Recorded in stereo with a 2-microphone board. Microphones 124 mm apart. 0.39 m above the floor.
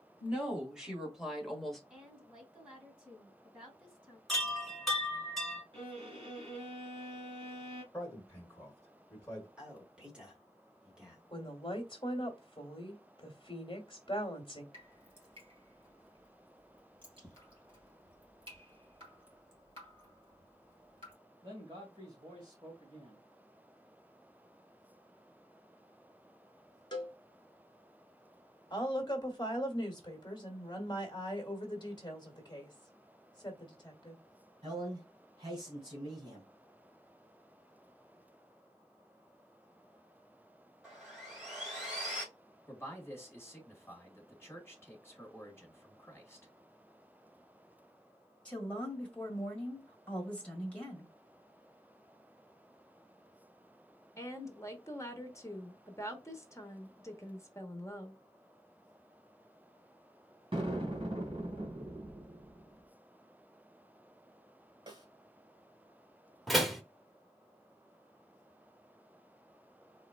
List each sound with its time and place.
0.2 s a woman speaking: 10° right (ahead or behind), 1.8 m; by 1.8 s centre (ahead or behind), 1.0 m
1.9 s a woman speaking: 10° right (ahead or behind), 2.5 m
4.3 s a chime: centre (ahead or behind), 1.5 m
5.7 s a violin: 40° right (ahead or behind), 2 m
7.9 s a man speaking: 10° left (ahead or behind), 1.5 m
9.6 s a man speaking: 10° right (ahead or behind), 1.2 m
11.3 s a woman speaking: 30° left (ahead or behind), 1.6 m
14.7 s dripping: 45° right (ahead or behind), 2.5 m
21.4 s a man speaking: 35° right (ahead or behind), 1.5 m
26.9 s a cowbell: 35° left (ahead or behind), 0.9 m
28.7 s a woman speaking: 35° left (ahead or behind), 1.5 m
34.6 s a man speaking: 40° right (ahead or behind), 2 m
40.8 s sawing: 5° right (ahead or behind), 2 m
42.7 s a man speaking: 20° left (ahead or behind), 1.6 m
48.5 s a woman speaking: 10° left (ahead or behind), 1.6 m
54.2 s a woman speaking: 25° left (ahead or behind), 0.8 m
60.5 s an explosion: 45° right (ahead or behind), 2 m
64.9 s a snare drum: 40° right (ahead or behind), 1.4 m
66.5 s a door slam: centre (ahead or behind), 0.7 m